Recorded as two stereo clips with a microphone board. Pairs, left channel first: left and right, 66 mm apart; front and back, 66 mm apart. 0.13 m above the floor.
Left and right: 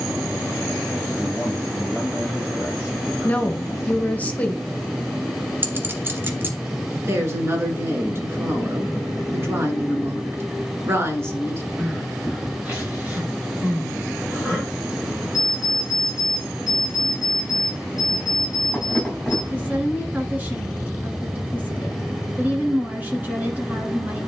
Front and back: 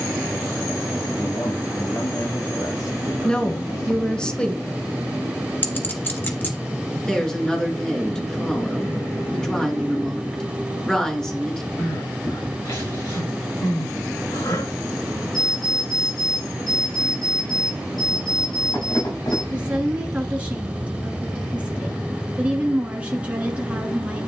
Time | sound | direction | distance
1.1 | a man speaking | 20° right | 4.5 m
3.2 | a woman speaking | 60° left | 1.3 m
5.6 | a clink | 45° right | 1.5 m
7.0 | a woman speaking | 75° right | 2.0 m
11.8 | crying | 15° right | 5 m
15.3 | an alarm clock | 10° left | 4.5 m
19.5 | a woman speaking | 120° right | 1.5 m